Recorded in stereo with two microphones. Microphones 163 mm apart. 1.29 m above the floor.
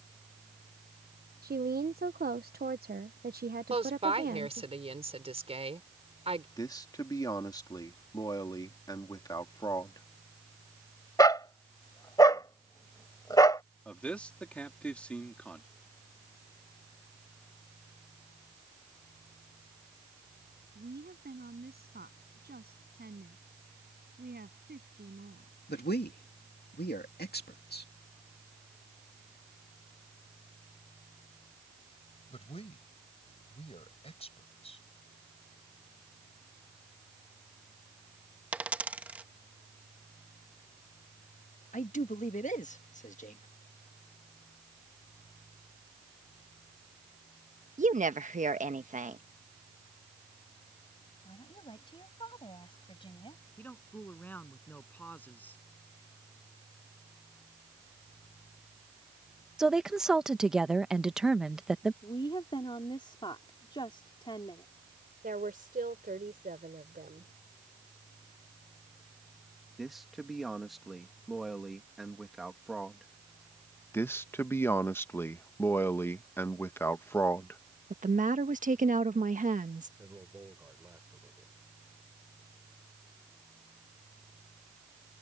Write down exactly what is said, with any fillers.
She leaned so close towards her that she had to Close put up a hand. Close by here, citoyen, said Desgais. I... This to be honestly, loyally, and without fraud. Of this the captive seemed conscious. We have been on this spot just ten minutes. We have fifty more. But we, we are experts. But we, we are experts. I do believe it is, says Jane. You never hear anything. Why don't you write to your father, asked Virginia. We don't fool around with no pauses. So they consulted together and determined that the... We have been on this spot just ten minutes. There were still thirty-seven of them. This to be honestly, loyally, and without fraud. This to be honestly, loyally, and without fraud. But the matter was taken out of my hands. General Beauregard laughed a little.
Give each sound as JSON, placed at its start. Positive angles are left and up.
{"t": 1.4, "sound": "a woman speaking", "side_deg": -70}
{"t": 3.7, "sound": "a woman speaking", "side_deg": -40}
{"t": 6.6, "sound": "a man speaking", "side_deg": 25}
{"t": 11.2, "sound": "a dog barking", "side_deg": 25}
{"t": 13.8, "sound": "a man speaking", "side_deg": 5}
{"t": 20.8, "sound": "a woman speaking", "side_deg": -80}
{"t": 25.7, "sound": "a man speaking", "side_deg": 80}
{"t": 32.3, "sound": "a man speaking", "side_deg": 40}
{"t": 38.5, "sound": "a dropped coin", "side_deg": -10}
{"t": 41.7, "sound": "a man speaking", "side_deg": 50}
{"t": 47.8, "sound": "a woman speaking", "side_deg": -50}
{"t": 51.2, "sound": "a woman speaking", "side_deg": 30}
{"t": 53.6, "sound": "a man speaking", "side_deg": 10}
{"t": 59.6, "sound": "a woman speaking", "side_deg": -5}
{"t": 62.0, "sound": "a woman speaking", "side_deg": 30}
{"t": 65.2, "sound": "a woman speaking", "side_deg": -60}
{"t": 69.8, "sound": "a man speaking", "side_deg": 0}
{"t": 73.9, "sound": "a man speaking", "side_deg": 15}
{"t": 77.9, "sound": "a woman speaking", "side_deg": -50}
{"t": 80.0, "sound": "a man speaking", "side_deg": -15}